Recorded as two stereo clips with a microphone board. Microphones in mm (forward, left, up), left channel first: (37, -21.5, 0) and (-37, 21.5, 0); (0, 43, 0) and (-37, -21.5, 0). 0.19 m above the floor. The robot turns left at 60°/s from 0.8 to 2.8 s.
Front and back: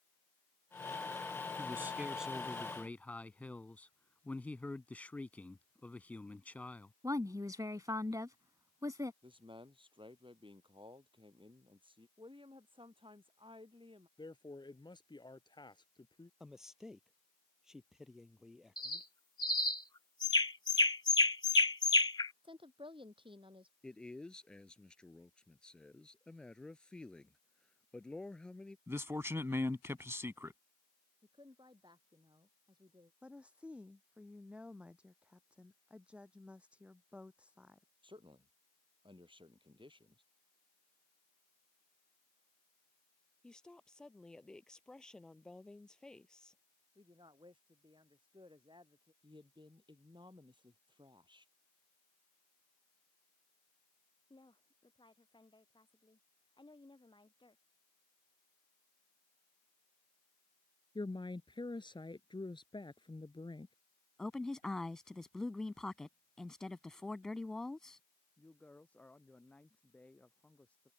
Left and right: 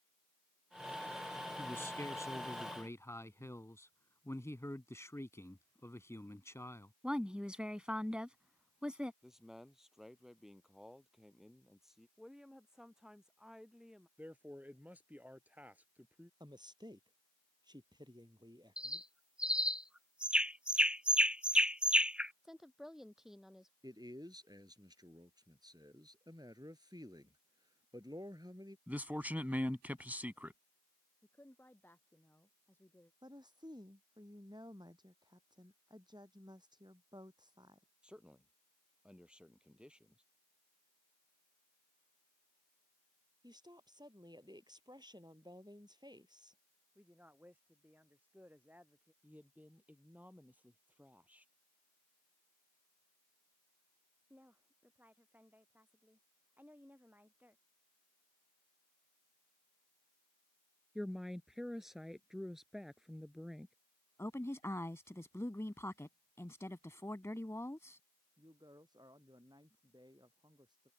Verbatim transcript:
He was scarce over the great high hills when he heard the shrieking of a human child. One he was very fond of was the This man, straightway being called, came in and see. William had sometimes idly im- Therefore it must be our task to prove a mistake, she pityingly echoed. Scent of brilliantine on his... It is, as Mister Rokesmith says, a matter of feeling. But Lord, how many... This fortunate man kept his secret. We couldn't ride back, you know, as we did. Let us see, for you know, my dear captain, a judge must hear both sides. Certainly, under certain conditions. He stopped suddenly at the expression on Belvane's face. We do not wish to be understood as advocates. He had been ignominiously thrashed. No, replied her friend very placidly. I know you never mind dirt. Your mind parasite drew us back from the brink. Open his eyes to this blue-green pocket instead of to four dirty walls? You girls are on your ninth day of hunger.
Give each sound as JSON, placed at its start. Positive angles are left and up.
{"t": 1.6, "sound": "a man speaking", "azimuth_deg": 110}
{"t": 7.0, "sound": "a woman speaking", "azimuth_deg": 170}
{"t": 9.2, "sound": "a man speaking", "azimuth_deg": 155}
{"t": 12.2, "sound": "a woman speaking", "azimuth_deg": 160}
{"t": 14.2, "sound": "a man speaking", "azimuth_deg": -55}
{"t": 16.4, "sound": "a man speaking", "azimuth_deg": -125}
{"t": 18.8, "sound": "a bird", "azimuth_deg": -45}
{"t": 22.4, "sound": "a woman speaking", "azimuth_deg": 155}
{"t": 23.8, "sound": "a man speaking", "azimuth_deg": -110}
{"t": 28.9, "sound": "a man speaking", "azimuth_deg": -170}
{"t": 31.2, "sound": "a woman speaking", "azimuth_deg": 120}
{"t": 33.2, "sound": "a woman speaking", "azimuth_deg": -135}
{"t": 38.0, "sound": "a man speaking", "azimuth_deg": 165}
{"t": 43.4, "sound": "a woman speaking", "azimuth_deg": -110}
{"t": 47.0, "sound": "a man speaking", "azimuth_deg": 175}
{"t": 49.2, "sound": "a woman speaking", "azimuth_deg": 170}
{"t": 54.3, "sound": "a woman speaking", "azimuth_deg": -55}
{"t": 61.0, "sound": "a woman speaking", "azimuth_deg": -35}
{"t": 64.2, "sound": "a woman speaking", "azimuth_deg": 50}
{"t": 68.4, "sound": "a woman speaking", "azimuth_deg": -105}